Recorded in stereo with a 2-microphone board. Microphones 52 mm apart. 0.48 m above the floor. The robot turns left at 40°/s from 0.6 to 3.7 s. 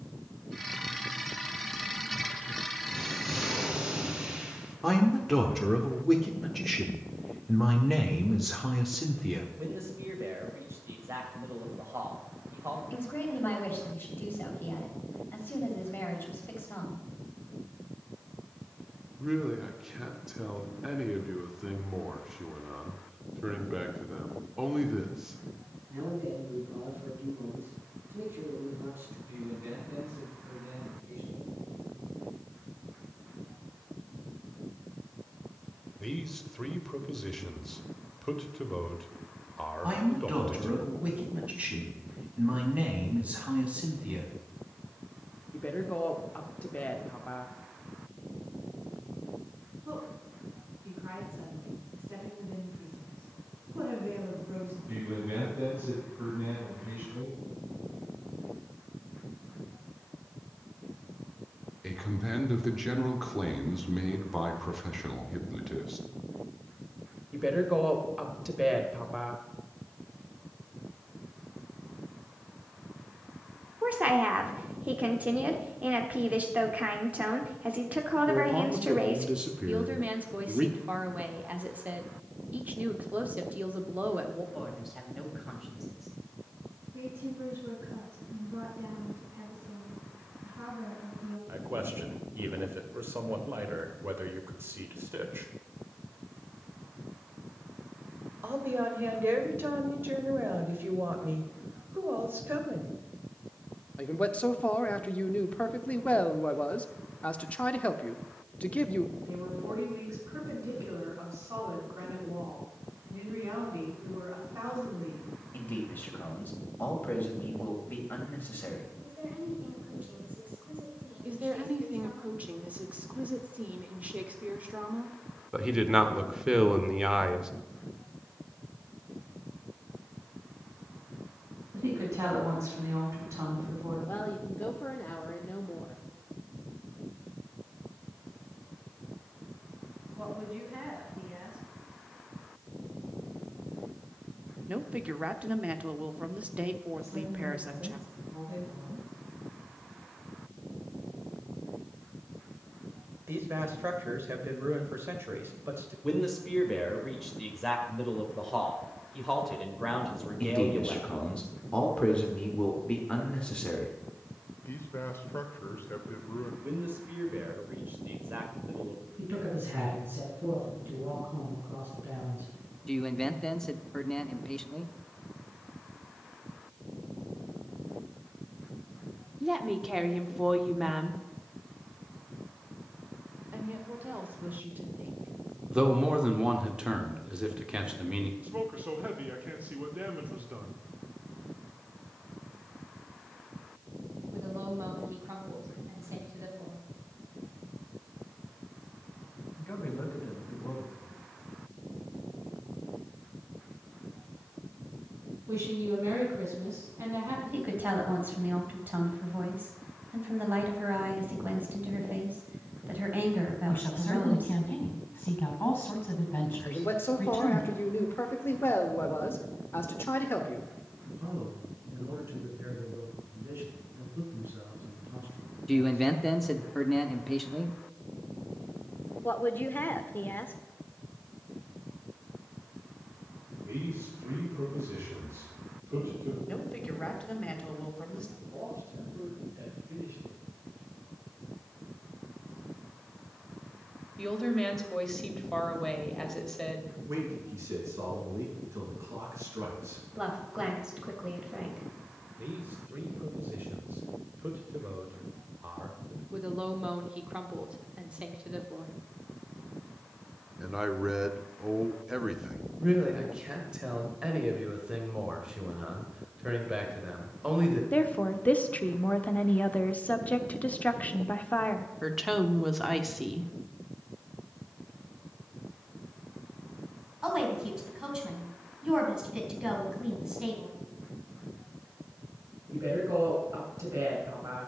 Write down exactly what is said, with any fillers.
I am the daughter of a wicked magician, and my name is Hyacinthia. When the spear bearer reached the exact middle of the hall, he called. It was greatly my wish that you should do so, he added, as soon as his marriage was fixed on. Really, I can't tell any of you a thing more, she went on, turning back to them. Only this. Now and then we would pause for a few moments to make sure that we were not stupid. You invent things and put it in occasionally. These three propositions, put to vote, are I am the daughter of a wicked magician, and my name is Hyacinthia. You better go up to bed, Papa. Look, he cried suddenly, stepping within the precincts. What a veil of roses. Do you invent then, said Ferdinand impatiently. A command of the general claims made by professional hypnotists. You better go up to bed, Papa. Of course I have, he continued, in a peevish though kind tone, as he took hold of her hands to raise. The older man's voice seemed far away, as it said, each new explosive deals a blow at wolf owners have no consciences. Great timbers were cut and brought down to pedestals. The harbor of the open. I question, even if it were somewhat lighter, whether you could see to stitch. I'll be on hand every time you turn around if you want me. Who else coming? I even went so far after you knew perfectly well who I was, as to try to help you, to give you... They were forty leagues perpendicular of solid granite wall, and in reality they were a thousand leagues. Indeed, Mister Collins, all praise of me will be unnecessary. Is there anything approaching this exquisite scene? Is there anything approaching this exquisite scene in Shakespeare's drama? But he did not look Phil in the eyes. But he could tell at once from the altered tongue of the voice. Well, you can go for an hour and no more. What would you have? He asked. No figure wrapped in a mantle will from this day forth leave Paris unchapeled. These vast structures have been ruined for centuries, but when the spear bearer reached the exact middle of the hall, he halted and ground his regalia. Indeed, Mister Collins, all praise of me will be unnecessary. These vast structures have been ruined. When the spear bearer reached the exact middle of the... He took up his hat and set forth to walk home across the grounds. Do you invent then, said Ferdinand impatiently. Let me carry him for you, ma'am. And yet what else was she to think? Though more than one had turned, as if to catch the meaning. The smoke is so heavy I can't see what damage was done. With a low moan he crumpled and sank to the floor. Montgomery looked at him, bewildered. Wishing you a Merry Christmas and a Happy... He could tell at once from the altered tone of her voice, and from the light of her eye as he glanced into her face, that her anger about... We shall certainly campaign, seek out all sorts of adventures. I went so far Return. After you knew perfectly well who I was, as to try to help you. He followed in order to prepare their local condition and put themselves in posture. Do you invent then, said Ferdinand impatiently. What would you have? He asked. These three propositions put to... No figure wrapped in a mantle will from this... Frost tempered and finished it. The older man's voice seemed far away, as it said... Wait, he said solemnly, till the clock strikes. Bluff glanced quickly at Frank. These three propositions, put to vote, are... With a low moan he crumpled and sank to the floor. And I read, oh, everything. Really, I can't tell any of you a thing more, she went on, turning back to them. Only that... Therefore, this tree, more than any other, is subject to destruction by fire. Her tone was icy. Away with you to the coachman. You're best fit to go and clean the stable. You better go up to bed, Papa.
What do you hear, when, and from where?
2.9 s an explosion: 15° left, 2 m; by 4.8 s 20° right, 2 m
4.8 s a man speaking: centre (ahead or behind), 1.1 m
9.6 s a man speaking: 60° right (ahead or behind), 3 m
12.9 s a woman speaking: 45° left (ahead or behind), 3 m
19.2 s a man speaking: 10° right (ahead or behind), 1.0 m
25.9 s a man speaking: 50° right (ahead or behind), 5 m
29.3 s a man speaking: 80° right, 6 m
36.0 s a man speaking: 5° left (ahead or behind), 1.3 m
39.8 s a man speaking: 25° right (ahead or behind), 3.5 m
45.5 s a woman speaking: 30° left (ahead or behind), 1.0 m
49.9 s a woman speaking: 60° right (ahead or behind), 6.5 m
54.9 s a man speaking: 60° right (ahead or behind), 5 m
61.8 s a man speaking: 5° right (ahead or behind), 1.5 m
67.3 s a woman speaking: 5° right (ahead or behind), 1.5 m
73.8 s a woman speaking: 30° right (ahead or behind), 1.5 m
78.3 s a man speaking: 20° right (ahead or behind), 1.0 m
79.7 s a woman speaking: 30° right (ahead or behind), 1.3 m
84.5 s a woman speaking: 5° right (ahead or behind), 3 m
86.9 s a woman speaking: 55° right (ahead or behind), 5 m
91.5 s a man speaking: 50° right (ahead or behind), 1.5 m
98.4 s a woman speaking: 45° right (ahead or behind), 1.8 m
104.0 s a man speaking: 25° left (ahead or behind), 0.8 m
109.2 s a woman speaking: 75° right (ahead or behind), 5 m
115.5 s a man speaking: 40° left (ahead or behind), 3 m
119.0 s a woman speaking: 35° right (ahead or behind), 4 m
121.2 s a woman speaking: 30° right (ahead or behind), 1.3 m
125.5 s a man speaking: 15° right (ahead or behind), 1.1 m
131.7 s a woman speaking: 75° right (ahead or behind), 4.5 m
134.1 s a woman speaking: 40° left (ahead or behind), 0.9 m
140.2 s a woman speaking: 20° right (ahead or behind), 3.5 m
144.7 s a woman speaking: 25° right (ahead or behind), 0.7 m
147.0 s a woman speaking: 75° right (ahead or behind), 5.5 m
153.3 s a man speaking: 55° right (ahead or behind), 1.7 m
156.0 s a man speaking: 5° left (ahead or behind), 1.7 m
160.4 s a man speaking: 20° left (ahead or behind), 1.6 m
164.7 s a man speaking: 55° left (ahead or behind), 1.3 m
166.6 s a man speaking: 40° right (ahead or behind), 2 m
169.2 s a man speaking: 50° right (ahead or behind), 6 m
172.9 s a man speaking: 15° left (ahead or behind), 0.7 m
179.4 s a woman speaking: 5° right (ahead or behind), 1.1 m
183.5 s a woman speaking: 40° right (ahead or behind), 1.7 m
185.7 s a man speaking: 20° right (ahead or behind), 1.4 m
188.4 s a man speaking: 35° right (ahead or behind), 1.3 m
194.3 s a woman speaking: 75° right (ahead or behind), 3.5 m
199.6 s a man speaking: 40° left (ahead or behind), 2.5 m
205.5 s a woman speaking: 65° right (ahead or behind), 4.5 m
207.4 s a woman speaking: 40° right (ahead or behind), 2.5 m
213.7 s a woman speaking: 40° left (ahead or behind), 3.5 m
216.7 s a man speaking: 50° left (ahead or behind), 1.2 m
221.0 s a man speaking: 55° right (ahead or behind), 7 m
225.7 s a man speaking: 5° left (ahead or behind), 0.7 m
229.2 s a woman speaking: 45° left (ahead or behind), 1.0 m
233.6 s a man speaking: 60° right (ahead or behind), 7.5 m
236.5 s a woman speaking: 20° left (ahead or behind), 2.5 m
238.4 s a man speaking: 75° right (ahead or behind), 7.5 m
244.2 s a woman speaking: 10° left (ahead or behind), 2.0 m
247.1 s a man speaking: 80° right, 5 m
250.2 s a woman speaking: 15° right (ahead or behind), 3 m
252.4 s a man speaking: 45° right (ahead or behind), 1.5 m
256.3 s a woman speaking: 20° right (ahead or behind), 1.1 m
260.6 s a man speaking: 10° right (ahead or behind), 0.8 m
262.8 s a man speaking: 15° right (ahead or behind), 1.6 m
267.9 s a woman speaking: 30° left (ahead or behind), 0.9 m
272.0 s a woman speaking: centre (ahead or behind), 0.9 m
277.2 s a woman speaking: 15° right (ahead or behind), 3.5 m
282.7 s a woman speaking: 80° right, 6 m